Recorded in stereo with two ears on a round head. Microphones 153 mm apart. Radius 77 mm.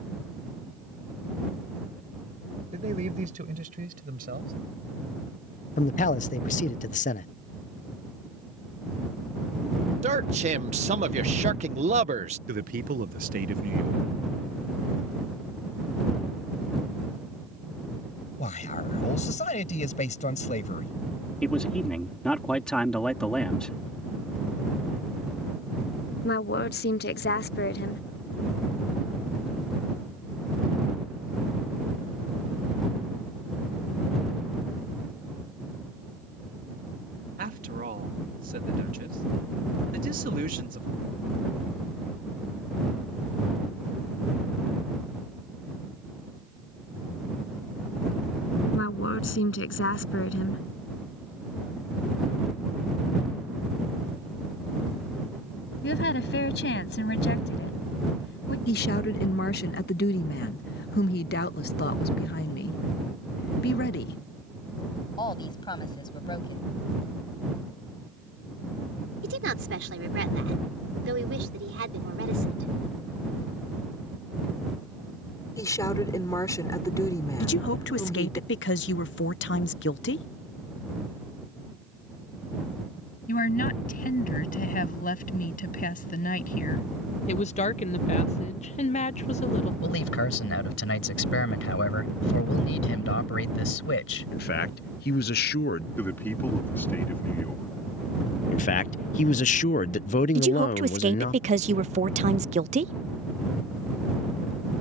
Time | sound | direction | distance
2.7 | a man speaking | 40° right (ahead or behind) | ?
5.8 | a man speaking | 45° left (ahead or behind) | ?
10.0 | a man speaking | 40° right (ahead or behind) | ?
12.5 | a man speaking | 50° right (ahead or behind) | ?
18.4 | a man speaking | 45° left (ahead or behind) | ?
21.4 | a man speaking | 5° left (ahead or behind) | ?
26.2 | a woman speaking | 60° left (ahead or behind) | ?
37.4 | a man speaking | 50° right (ahead or behind) | ?
48.7 | a woman speaking | 85° left | ?
55.8 | a woman speaking | 70° left (ahead or behind) | ?
58.7 | a woman speaking | 65° left (ahead or behind) | ?
65.2 | a woman speaking | 25° left (ahead or behind) | ?
69.2 | a woman speaking | 80° right | ?
75.6 | a woman speaking | 20° left (ahead or behind) | ?
77.4 | a woman speaking | 75° left (ahead or behind) | ?
83.3 | a woman speaking | 50° left (ahead or behind) | ?
87.3 | a woman speaking | 40° left (ahead or behind) | ?
89.8 | a man speaking | 85° left | ?
94.3 | a man speaking | 60° left (ahead or behind) | ?
96.0 | a man speaking | 10° left (ahead or behind) | ?
98.5 | a man speaking | 45° left (ahead or behind) | ?
100.3 | a woman speaking | 40° right (ahead or behind) | ?